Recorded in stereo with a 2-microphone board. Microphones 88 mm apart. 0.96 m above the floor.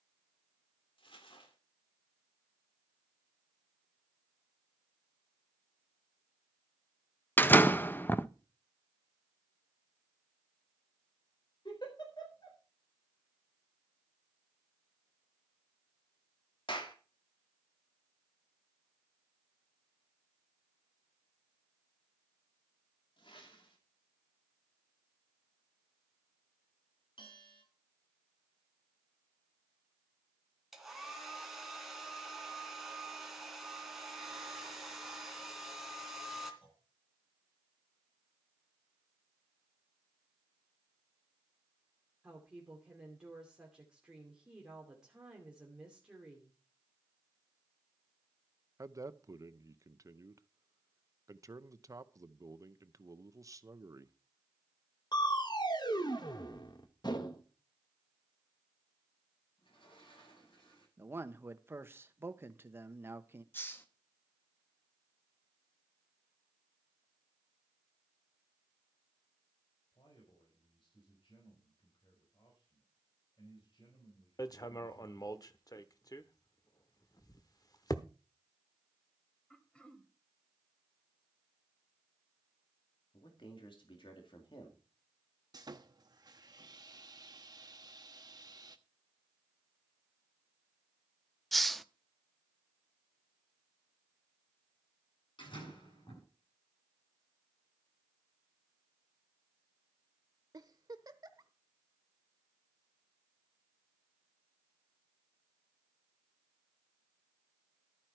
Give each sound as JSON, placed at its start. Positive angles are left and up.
{"t": 1.0, "sound": "crumpling", "side_deg": 85, "distance_m": 2.0}
{"t": 7.4, "sound": "a door slam", "side_deg": 20, "distance_m": 0.5}
{"t": 11.7, "sound": "a giggle", "side_deg": 60, "distance_m": 4.5}
{"t": 16.7, "sound": "a clap", "side_deg": 75, "distance_m": 2.0}
{"t": 23.2, "sound": "a whoosh", "side_deg": 75, "distance_m": 2.5}
{"t": 27.2, "sound": "a bell", "side_deg": 75, "distance_m": 7.5}
{"t": 30.7, "sound": "a hair dryer", "side_deg": -5, "distance_m": 2.5}
{"t": 36.6, "sound": "a clunk", "side_deg": 80, "distance_m": 8.5}
{"t": 42.2, "sound": "a woman speaking", "side_deg": -10, "distance_m": 2.5}
{"t": 48.8, "sound": "a man speaking", "side_deg": -40, "distance_m": 0.7}
{"t": 55.1, "sound": "crushing", "side_deg": 55, "distance_m": 1.1}
{"t": 59.6, "sound": "a sliding door", "side_deg": 80, "distance_m": 8.5}
{"t": 61.0, "sound": "a man speaking", "side_deg": -25, "distance_m": 0.9}
{"t": 63.5, "sound": "a hiss", "side_deg": 25, "distance_m": 1.2}
{"t": 69.9, "sound": "a man speaking", "side_deg": 75, "distance_m": 4.5}
{"t": 74.4, "sound": "hammering", "side_deg": 50, "distance_m": 0.7}
{"t": 79.5, "sound": "throat clearing", "side_deg": 15, "distance_m": 1.2}
{"t": 83.1, "sound": "a man speaking", "side_deg": 70, "distance_m": 2.0}
{"t": 85.5, "sound": "sawing", "side_deg": -50, "distance_m": 1.0}
{"t": 91.5, "sound": "a hiss", "side_deg": 0, "distance_m": 0.6}
{"t": 95.4, "sound": "a door slam", "side_deg": 70, "distance_m": 9.0}
{"t": 100.5, "sound": "a giggle", "side_deg": -50, "distance_m": 1.0}